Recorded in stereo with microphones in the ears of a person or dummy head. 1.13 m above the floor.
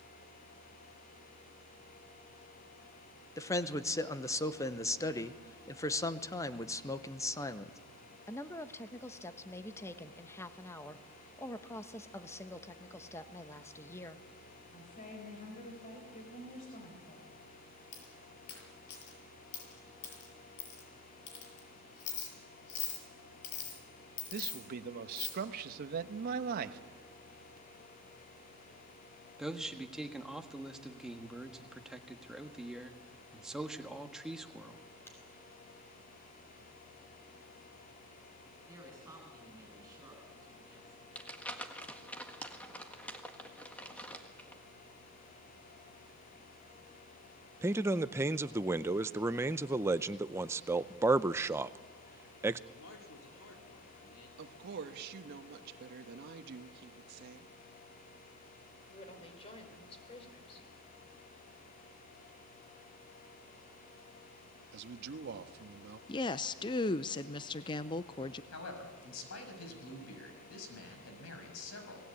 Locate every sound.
3.4 s a man speaking: 15° left (ahead or behind), 0.9 m
8.3 s a woman speaking: 20° left (ahead or behind), 1.1 m
14.7 s a woman speaking: 40° left (ahead or behind), 4.5 m
17.9 s a dropped coin: 65° left (ahead or behind), 7 m
24.3 s a man speaking: 45° right (ahead or behind), 1.1 m
29.4 s a man speaking: 5° right (ahead or behind), 1.6 m
35.1 s a finger snap: 15° left (ahead or behind), 4 m
38.7 s a woman speaking: 15° right (ahead or behind), 8.5 m
41.1 s crumpling: 5° left (ahead or behind), 1.7 m
47.6 s a man speaking: 10° right (ahead or behind), 0.6 m
52.7 s a man speaking: 70° left (ahead or behind), 3.5 m
54.4 s a woman speaking: 55° right (ahead or behind), 1.5 m
58.9 s a woman speaking: 35° left (ahead or behind), 5 m
64.7 s a man speaking: 55° right (ahead or behind), 1.3 m
66.1 s a woman speaking: 25° left (ahead or behind), 0.5 m
68.5 s a man speaking: 85° left, 5.5 m